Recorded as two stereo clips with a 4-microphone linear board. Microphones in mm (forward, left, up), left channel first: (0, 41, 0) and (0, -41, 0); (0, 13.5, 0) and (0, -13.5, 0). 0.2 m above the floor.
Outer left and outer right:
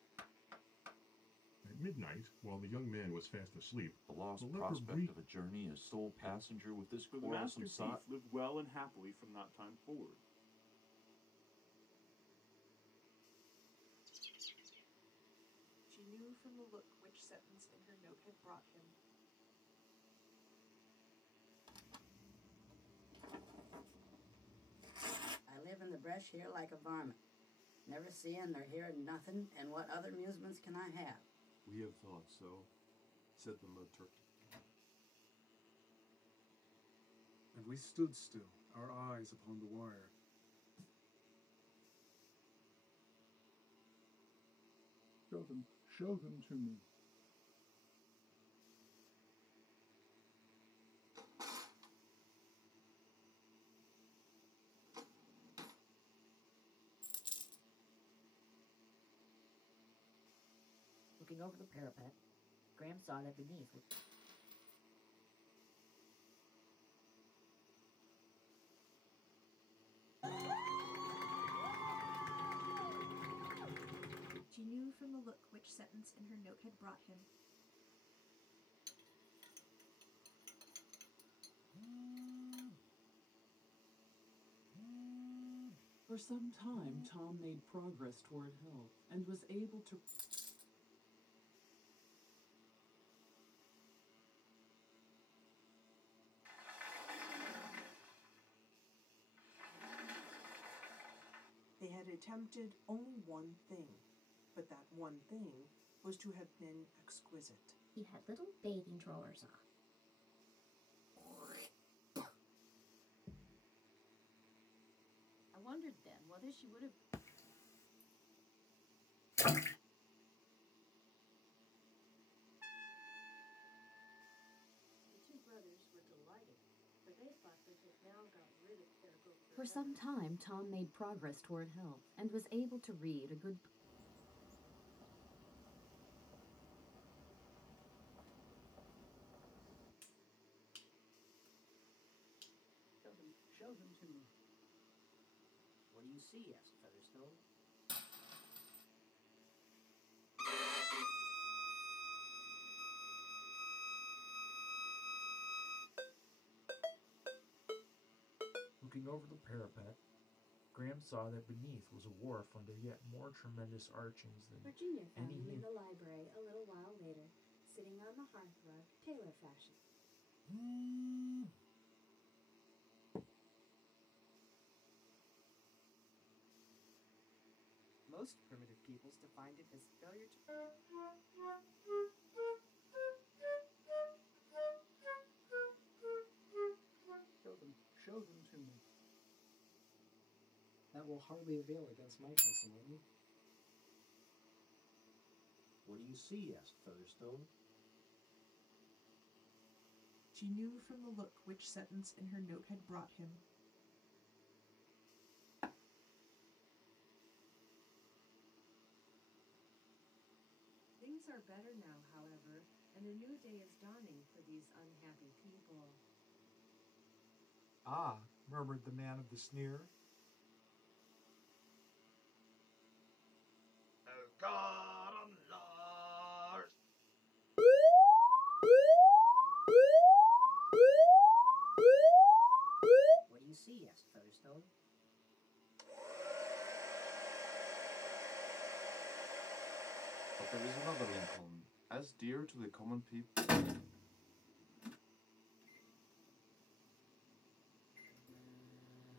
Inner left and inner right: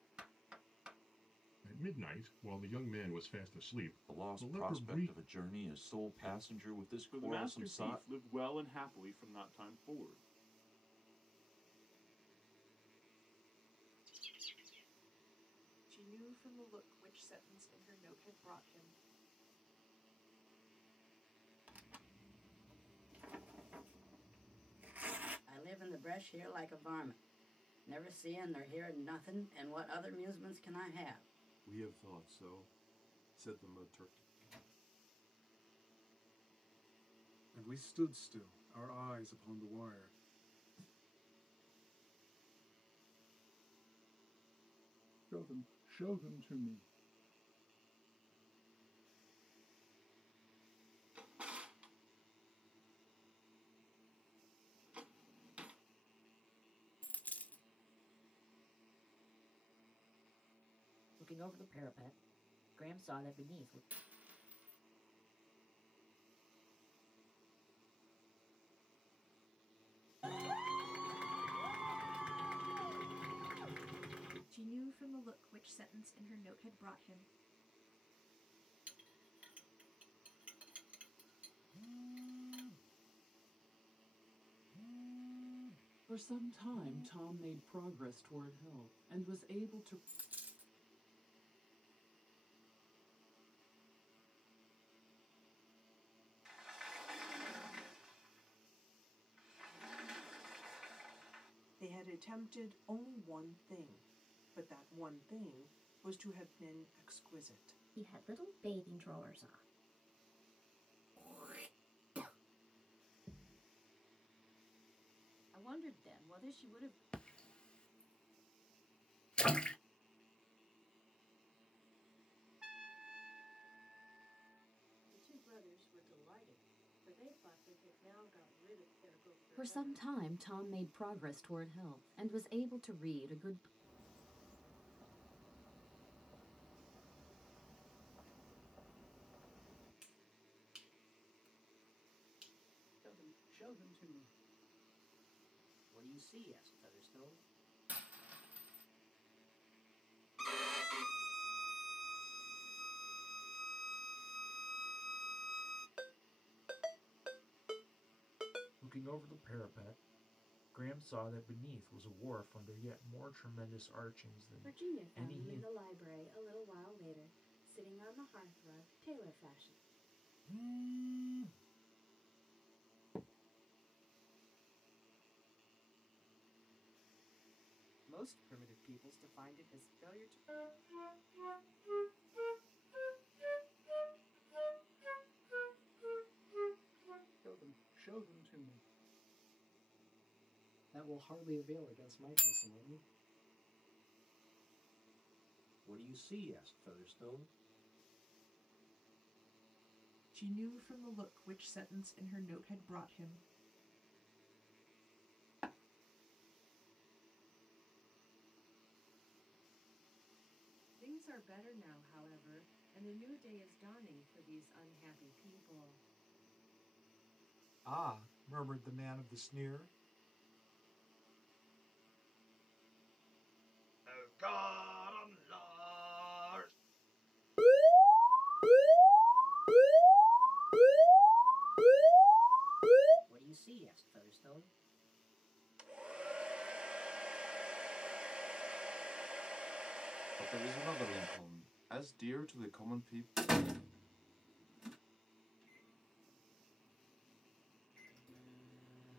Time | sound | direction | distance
0.2 | knocking | 30° right (ahead or behind) | 2.5 m
1.6 | a man speaking | 30° left (ahead or behind) | 1.7 m
4.1 | a man speaking | 25° right (ahead or behind) | 1.2 m
7.1 | a man speaking | 35° right (ahead or behind) | 1.1 m
14.1 | a bird | 40° right (ahead or behind) | 2 m
15.9 | a woman speaking | 15° right (ahead or behind) | 1.6 m
21.7 | tearing paper | 75° right (ahead or behind) | 1.0 m
25.5 | a man speaking | 45° right (ahead or behind) | 1.5 m
31.7 | a man speaking | 10° right (ahead or behind) | 1.9 m
34.2 | a microwave | 20° right (ahead or behind) | 1.4 m
37.5 | a man speaking | 45° right (ahead or behind) | 2.5 m
40.8 | a snare drum | 30° right (ahead or behind) | 1.5 m
45.3 | a man speaking | 20° right (ahead or behind) | 2 m
51.1 | a drawer | 50° right (ahead or behind) | 0.7 m
57.0 | a dropped coin | 75° left (ahead or behind) | 0.5 m
61.2 | a man speaking | 20° right (ahead or behind) | 1.6 m
63.9 | a dropped coin | 85° right | 1.2 m
70.2 | a clap | 35° right (ahead or behind) | 2.5 m
74.5 | a woman speaking | 25° right (ahead or behind) | 2.5 m
78.9 | a clink | 55° right (ahead or behind) | 1.9 m
81.7 | a phone buzzing | 30° right (ahead or behind) | 2 m
86.1 | a woman speaking | 35° right (ahead or behind) | 1.9 m
90.1 | a dropped coin | 75° right (ahead or behind) | 1.4 m
96.5 | a sliding door | 20° right (ahead or behind) | 0.9 m
101.8 | a woman speaking | 35° right (ahead or behind) | 1.5 m
108.0 | a woman speaking | 35° right (ahead or behind) | 2.5 m
111.2 | throat clearing | 55° right (ahead or behind) | 1.2 m
113.3 | a thud | 25° right (ahead or behind) | 2.5 m
115.5 | a woman speaking | centre (ahead or behind) | 1.4 m
117.1 | a splash | 35° left (ahead or behind) | 0.6 m
122.6 | a trumpet | 25° right (ahead or behind) | 1.1 m
125.1 | a woman speaking | 20° right (ahead or behind) | 1.7 m
129.6 | a woman speaking | 20° right (ahead or behind) | 1.0 m
133.8 | a bird | 40° right (ahead or behind) | 1.8 m
140.0 | a finger snap | 25° right (ahead or behind) | 2 m
143.0 | a man speaking | 20° left (ahead or behind) | 1.1 m
145.9 | a man speaking | 25° right (ahead or behind) | 1.7 m
147.9 | a dropped coin | 80° right | 1.6 m
150.4 | a violin | centre (ahead or behind) | 0.9 m
156.0 | a ringtone | 25° right (ahead or behind) | 0.8 m
158.8 | a man speaking | 25° left (ahead or behind) | 1.1 m
164.6 | a woman speaking | 50° right (ahead or behind) | 2.5 m
170.4 | a phone buzzing | 70° right (ahead or behind) | 1.2 m
173.2 | a thud | 40° right (ahead or behind) | 0.9 m
178.1 | a man speaking | 5° right (ahead or behind) | 1.3 m
180.5 | a flute | 45° right (ahead or behind) | 2.5 m
187.4 | a man speaking | 35° right (ahead or behind) | 1.7 m
190.9 | a man speaking | 25° right (ahead or behind) | 2 m
192.4 | a bell | 5° left (ahead or behind) | 0.9 m
195.8 | a man speaking | 55° right (ahead or behind) | 2 m
200.3 | a woman speaking | 45° right (ahead or behind) | 3 m
205.6 | tapping | 30° right (ahead or behind) | 1.5 m
211.0 | a woman speaking | 35° right (ahead or behind) | 2 m
217.8 | a man speaking | 15° right (ahead or behind) | 1.6 m
224.1 | singing | 25° right (ahead or behind) | 2.5 m
227.6 | an alarm | centre (ahead or behind) | 0.9 m
233.3 | a man speaking | 45° right (ahead or behind) | 2.5 m
235.8 | a hair dryer | 40° right (ahead or behind) | 0.7 m
240.4 | a man speaking | 15° right (ahead or behind) | 1.1 m
243.4 | a door slam | 15° right (ahead or behind) | 0.8 m
245.6 | a microwave | 20° left (ahead or behind) | 1.3 m